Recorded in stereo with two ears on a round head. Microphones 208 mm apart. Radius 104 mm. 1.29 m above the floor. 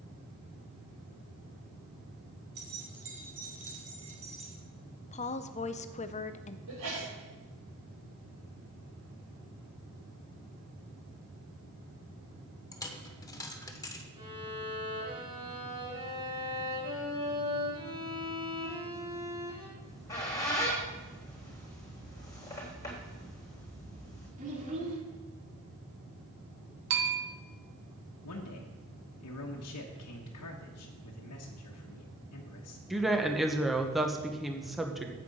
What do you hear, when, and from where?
2.5 s keys jangling: 45° right (ahead or behind), 3 m; by 4.6 s 25° right (ahead or behind), 2 m
5.1 s a woman speaking: 30° left (ahead or behind), 0.6 m
6.7 s a sneeze: 85° right, 5 m
12.7 s a dropped coin: 15° left (ahead or behind), 0.9 m
14.2 s a violin: 20° right (ahead or behind), 4 m
19.8 s a squeak: 15° left (ahead or behind), 3 m
24.4 s a child speaking: 35° right (ahead or behind), 2 m
26.9 s a bell: 80° right, 1.6 m
28.2 s a man speaking: 75° left (ahead or behind), 1.2 m
32.9 s a woman speaking: centre (ahead or behind), 1.0 m